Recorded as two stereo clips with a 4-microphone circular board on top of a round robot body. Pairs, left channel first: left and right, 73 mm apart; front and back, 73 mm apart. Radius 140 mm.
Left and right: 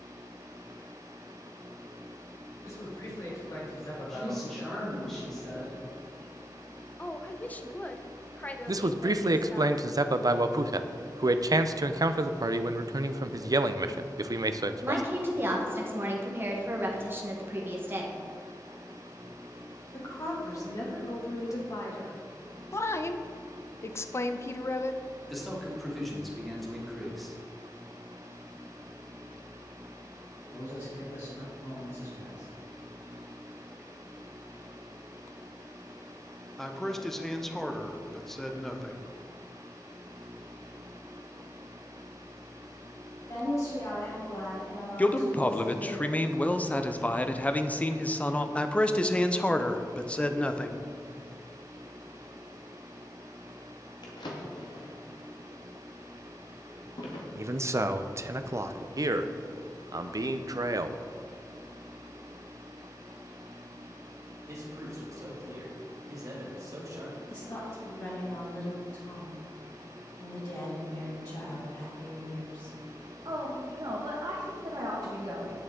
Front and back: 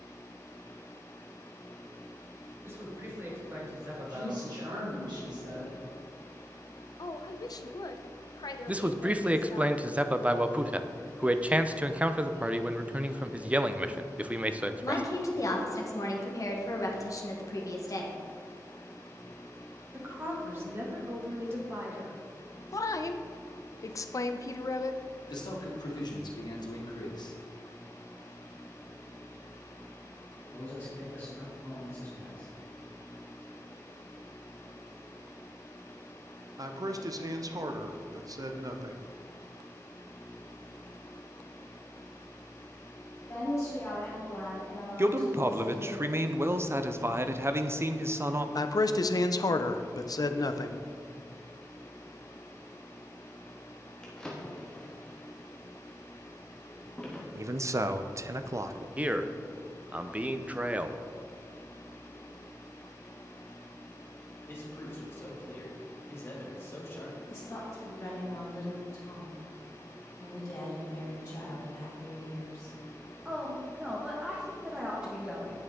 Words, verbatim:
This was briefly explained to Zerubbabel. She's charming, she said. Oh, I wish you would, cried the This was briefly explained to Zerubbabel Puta, who had chanced to encounter the party when returning from his yelling mission, if we may so express. Mike came to the office next morning prepared for a repetition of the previous day. The Croppers never openly defied her. Fine, exclaimed Peter Rabbit. The stock of provisions began to increase. Will this take us enough home, Missus Watson? I pressed his hands harder, but said nothing. Fyodor Pavlovich remained well satisfied at having seen his son off. I pressed his hands harder, but said nothing. Even so, ten o'clock. Here, I'm being trailed. His proofs were so clear, his evidence so sharp. He stopped running on little Tom, and the dead and buried child of half eight years. Oh, no, but I think that I ought to be going.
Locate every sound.
2.6 s a man speaking: 130° left, 3 m
4.1 s a woman speaking: 175° left, 2.5 m
7.0 s a woman speaking: 20° left, 0.7 m
8.7 s a man speaking: 110° right, 0.6 m
14.8 s a woman speaking: 35° right, 1.4 m
19.9 s a woman speaking: 125° left, 2 m
22.7 s a woman speaking: 40° left, 0.6 m
25.3 s a man speaking: straight ahead, 1.7 m
30.5 s a man speaking: 55° left, 3.5 m
36.6 s a man speaking: 175° left, 0.9 m
43.3 s a woman speaking: 45° left, 2.5 m
45.0 s a man speaking: 150° left, 0.8 m
48.5 s a man speaking: 15° left, 0.7 m
54.0 s a drawer: 80° left, 1.0 m
57.3 s a man speaking: 135° right, 0.5 m
59.0 s a man speaking: 110° right, 0.6 m
64.5 s a man speaking: 50° right, 2.5 m
67.3 s a woman speaking: 55° left, 2.5 m
73.2 s a woman speaking: 105° right, 1.7 m